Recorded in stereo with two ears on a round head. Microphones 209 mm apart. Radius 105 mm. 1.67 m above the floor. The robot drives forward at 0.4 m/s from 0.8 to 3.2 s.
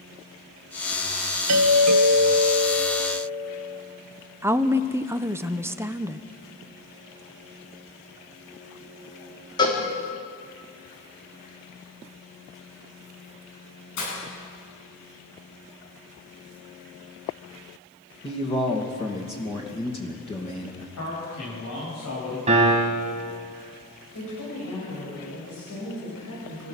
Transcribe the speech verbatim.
I will make the others understand it. He evolved from its more intimate domain.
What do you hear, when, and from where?
1.5 s a doorbell: 75° right (ahead or behind), 1.7 m; by 3.8 s 85° right, 1.7 m
4.4 s a woman speaking: 10° right (ahead or behind), 0.7 m
9.6 s a cowbell: 20° left (ahead or behind), 4 m
14.0 s breaking glass: 85° left, 9 m
18.2 s a man speaking: 25° left (ahead or behind), 2.5 m
21.0 s a man speaking: 80° left, 9.5 m
22.5 s a piano: 30° right (ahead or behind), 3.5 m
24.1 s a woman speaking: 85° left, 7.5 m